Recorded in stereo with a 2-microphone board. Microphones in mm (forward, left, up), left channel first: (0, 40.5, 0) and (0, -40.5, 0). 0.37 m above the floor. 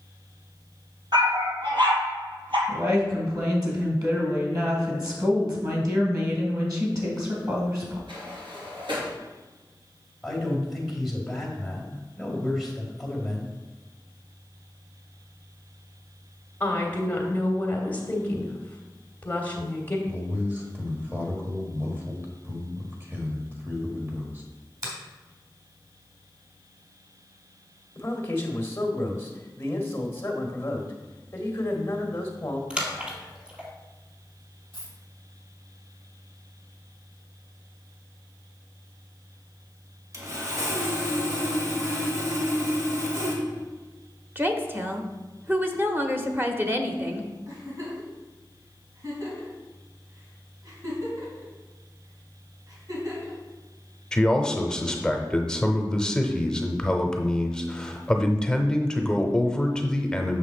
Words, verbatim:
The wife complains of him bitterly enough and scolds my dear maiden when she takes her father's spot. I don't think he's a bad man, no worse than other men. I do not know what I was thinking of, blushing again. Always the methodical, muffled boom of cannon through the windows. The provocation was so gross, the insult so unprovoked, that he could have none of those qualities. Drakestail, who was no longer surprised at anything, she also suspected some of the cities in Peloponnese of intending to go over to the enemy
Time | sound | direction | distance
1.1 | a dog barking | 60° right (ahead or behind) | 3 m
2.7 | a woman speaking | 45° right (ahead or behind) | 3 m
8.1 | a sliding door | 75° right (ahead or behind) | 3.5 m
10.2 | a man speaking | 5° right (ahead or behind) | 2.5 m
16.6 | a woman speaking | 20° left (ahead or behind) | 1.7 m
20.1 | a man speaking | 25° right (ahead or behind) | 1.7 m
24.8 | a finger snap | 45° right (ahead or behind) | 3 m
27.9 | a man speaking | 30° left (ahead or behind) | 1.6 m
32.7 | a splash | 15° right (ahead or behind) | 1.9 m
34.7 | a dropped coin | 25° right (ahead or behind) | 3.5 m
40.1 | sawing | 40° right (ahead or behind) | 1.8 m
44.4 | a woman speaking | 25° right (ahead or behind) | 0.9 m
47.5 | a giggle | 45° right (ahead or behind) | 3 m
54.1 | a man speaking | 10° left (ahead or behind) | 0.8 m